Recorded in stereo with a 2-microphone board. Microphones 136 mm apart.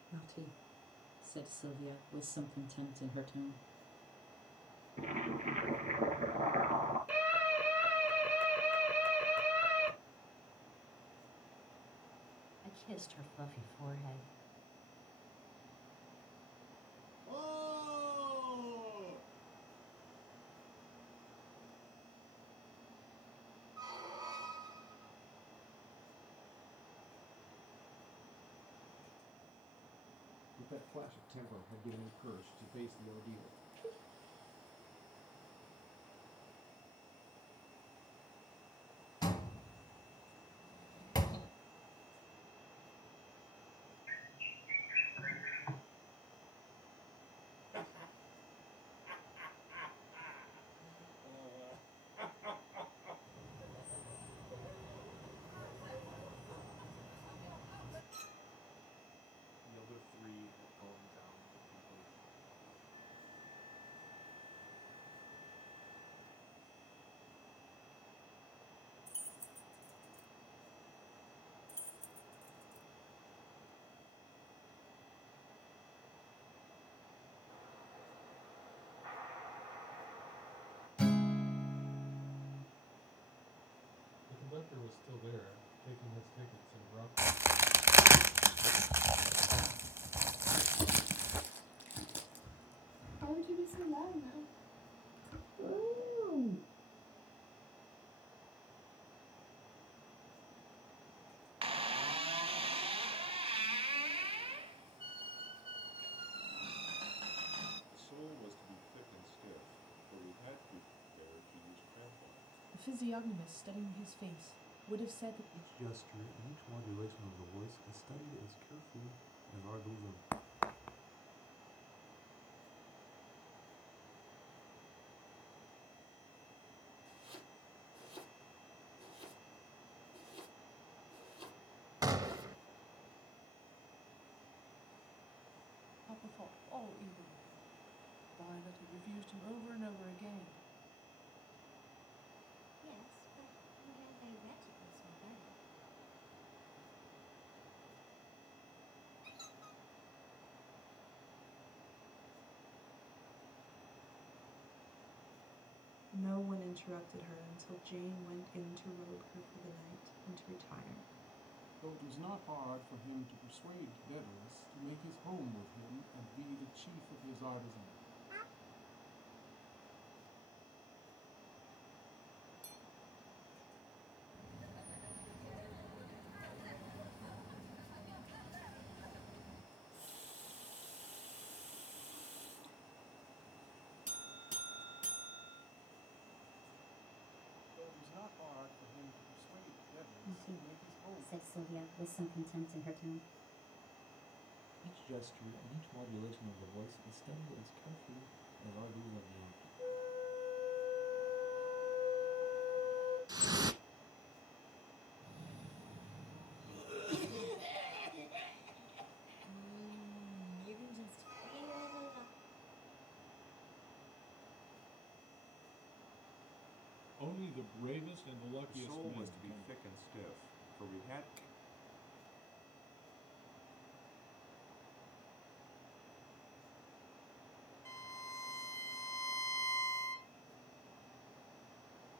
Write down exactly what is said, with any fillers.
Lottie, said Sylvia, with something tense in her tone. I kissed her fluffy forehead. Oh! If that flash of temper had given him courage to face the ordeal. The conductor was still there, taking his tickets and dropping. Why would you be so loud now? Ooh. The sole was to be thick and stiff, for he had to be prepared to use crampon. The physiognomist studying his face would have said that each gesture and each modulation of the voice is studied as carefully as are those of Papa thought all evening. Violet had refused him over and over again. Yes, but he had no reticence on that. No one interrupted her until Jane went in to robe her for the night and to retire. Though it was not hard for him to persuade Dedalus to make his home with him and be the chief of his artisan. Said Sylvia, with some contempt in her tone. Each gesture and each modulation of the voice is studied as carefully as are those of the act. You can just feel it. Only the bravest and the luckiest. The soul was to be thick and stiff. For we had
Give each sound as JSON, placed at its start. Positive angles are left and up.
{"t": 0.1, "sound": "a woman speaking", "side_deg": -20, "distance_m": 3.5}
{"t": 5.0, "sound": "boiling", "side_deg": -65, "distance_m": 3.0}
{"t": 7.1, "sound": "a scream", "side_deg": -15, "distance_m": 8.5}
{"t": 12.6, "sound": "a woman speaking", "side_deg": 5, "distance_m": 1.6}
{"t": 17.3, "sound": "a shout", "side_deg": -55, "distance_m": 3.0}
{"t": 23.8, "sound": "a squeak", "side_deg": -30, "distance_m": 2.0}
{"t": 30.6, "sound": "a man speaking", "side_deg": -55, "distance_m": 2.0}
{"t": 33.8, "sound": "a cowbell", "side_deg": -15, "distance_m": 2.5}
{"t": 39.2, "sound": "a door slam", "side_deg": 30, "distance_m": 1.2}
{"t": 44.1, "sound": "a bird", "side_deg": 20, "distance_m": 1.7}
{"t": 47.7, "sound": "laughter", "side_deg": -25, "distance_m": 6.5}
{"t": 53.3, "sound": "laughter", "side_deg": -25, "distance_m": 7.5}
{"t": 58.1, "sound": "a clink", "side_deg": -55, "distance_m": 1.8}
{"t": 59.6, "sound": "a man speaking", "side_deg": -20, "distance_m": 8.0}
{"t": 62.9, "sound": "a flute", "side_deg": -40, "distance_m": 2.5}
{"t": 69.1, "sound": "keys jangling", "side_deg": 20, "distance_m": 1.5}
{"t": 71.7, "sound": "keys jangling", "side_deg": 20, "distance_m": 0.7}
{"t": 77.5, "sound": "an explosion", "side_deg": -35, "distance_m": 8.5}
{"t": 81.0, "sound": "a guitar", "side_deg": 5, "distance_m": 1.5}
{"t": 84.3, "sound": "a man speaking", "side_deg": -20, "distance_m": 7.5}
{"t": 87.2, "sound": "a crack", "side_deg": -20, "distance_m": 0.6}
{"t": 90.4, "sound": "crumpling", "side_deg": -15, "distance_m": 5.5}
{"t": 95.6, "sound": "a cat meowing", "side_deg": -50, "distance_m": 1.6}
{"t": 101.6, "sound": "a squeak", "side_deg": -45, "distance_m": 0.5}
{"t": 107.9, "sound": "a man speaking", "side_deg": -50, "distance_m": 3.5}
{"t": 112.7, "sound": "a woman speaking", "side_deg": -40, "distance_m": 1.7}
{"t": 115.5, "sound": "a man speaking", "side_deg": -20, "distance_m": 1.9}
{"t": 120.3, "sound": "a crack", "side_deg": 15, "distance_m": 0.8}
{"t": 127.0, "sound": "chopping", "side_deg": -40, "distance_m": 8.5}
{"t": 132.0, "sound": "a gunshot", "side_deg": -30, "distance_m": 0.6}
{"t": 136.1, "sound": "a woman speaking", "side_deg": -5, "distance_m": 1.7}
{"t": 142.8, "sound": "a woman speaking", "side_deg": -80, "distance_m": 5.0}
{"t": 149.2, "sound": "a squeak", "side_deg": -30, "distance_m": 8.0}
{"t": 156.1, "sound": "a woman speaking", "side_deg": -10, "distance_m": 3.0}
{"t": 161.8, "sound": "a man speaking", "side_deg": -45, "distance_m": 2.0}
{"t": 168.3, "sound": "a child speaking", "side_deg": -30, "distance_m": 0.6}
{"t": 172.6, "sound": "a bell", "side_deg": -70, "distance_m": 4.0}
{"t": 174.3, "sound": "laughter", "side_deg": -30, "distance_m": 1.9}
{"t": 179.7, "sound": "a running tap", "side_deg": -60, "distance_m": 6.0}
{"t": 184.1, "sound": "a buzzer", "side_deg": -70, "distance_m": 2.5}
{"t": 187.8, "sound": "a man speaking", "side_deg": -30, "distance_m": 1.8}
{"t": 190.2, "sound": "a woman speaking", "side_deg": -20, "distance_m": 6.0}
{"t": 194.8, "sound": "a man speaking", "side_deg": -55, "distance_m": 2.0}
{"t": 199.8, "sound": "a flute", "side_deg": -40, "distance_m": 2.5}
{"t": 203.3, "sound": "dripping", "side_deg": -30, "distance_m": 0.8}
{"t": 205.2, "sound": "a cough", "side_deg": -45, "distance_m": 3.0}
{"t": 211.2, "sound": "a squeak", "side_deg": -25, "distance_m": 1.1}
{"t": 217.2, "sound": "a man speaking", "side_deg": -60, "distance_m": 2.5}
{"t": 218.7, "sound": "a man speaking", "side_deg": -15, "distance_m": 1.9}
{"t": 221.4, "sound": "a finger snap", "side_deg": -40, "distance_m": 2.0}
{"t": 227.8, "sound": "a violin", "side_deg": 15, "distance_m": 1.0}